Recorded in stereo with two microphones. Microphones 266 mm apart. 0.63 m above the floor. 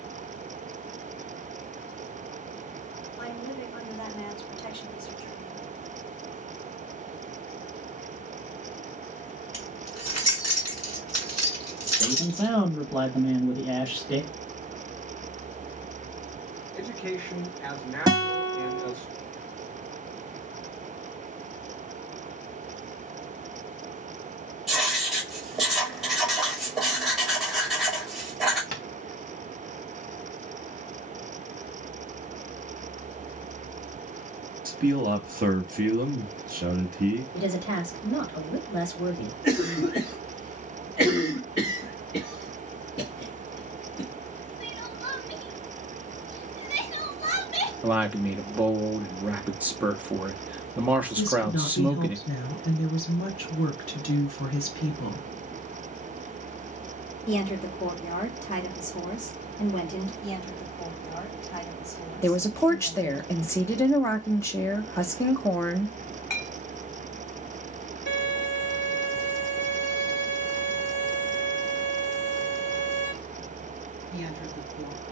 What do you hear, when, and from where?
3.2 s a woman speaking: 20° left (ahead or behind), 1.7 m
9.5 s keys jangling: 70° left (ahead or behind), 1.4 m
12.0 s a man speaking: 10° left (ahead or behind), 1.3 m
16.8 s a man speaking: 5° left (ahead or behind), 1.1 m
18.1 s a guitar: 15° right (ahead or behind), 1.1 m
24.7 s writing: centre (ahead or behind), 1.1 m
28.7 s tapping: 35° left (ahead or behind), 0.9 m
34.6 s a man speaking: 35° right (ahead or behind), 0.8 m
37.3 s a woman speaking: 60° left (ahead or behind), 1.6 m
39.4 s a cough: 25° left (ahead or behind), 1.2 m
44.6 s crying: 25° left (ahead or behind), 0.7 m
47.8 s a man speaking: 5° right (ahead or behind), 0.6 m
51.2 s a woman speaking: 55° left (ahead or behind), 1.2 m
57.3 s a woman speaking: 30° left (ahead or behind), 1.0 m
60.2 s a woman speaking: 25° left (ahead or behind), 1.8 m
62.2 s a woman speaking: 10° left (ahead or behind), 0.6 m
66.3 s a clink: 10° left (ahead or behind), 1.1 m
68.1 s a violin: 40° left (ahead or behind), 1.2 m
74.1 s a woman speaking: 35° right (ahead or behind), 1.2 m